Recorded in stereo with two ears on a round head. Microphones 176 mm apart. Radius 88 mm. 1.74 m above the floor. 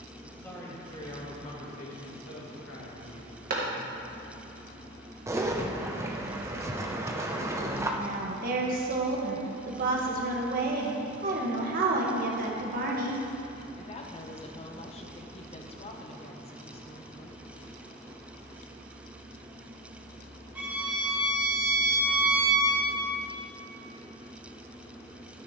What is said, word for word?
Now there's Sol. The boss has run away. I don't know how I can get back to Barney. I doubt he'll really know much if he gets robbed again, said Miss Minifer.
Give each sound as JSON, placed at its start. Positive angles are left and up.
{"t": 0.2, "sound": "a man speaking", "side_deg": 5, "distance_m": 3.0}
{"t": 3.5, "sound": "a clap", "side_deg": -45, "distance_m": 1.7}
{"t": 5.3, "sound": "a zipper", "side_deg": -15, "distance_m": 0.7}
{"t": 8.0, "sound": "a woman speaking", "side_deg": -45, "distance_m": 1.5}
{"t": 13.8, "sound": "a woman speaking", "side_deg": 30, "distance_m": 0.9}
{"t": 20.6, "sound": "a violin", "side_deg": -10, "distance_m": 3.5}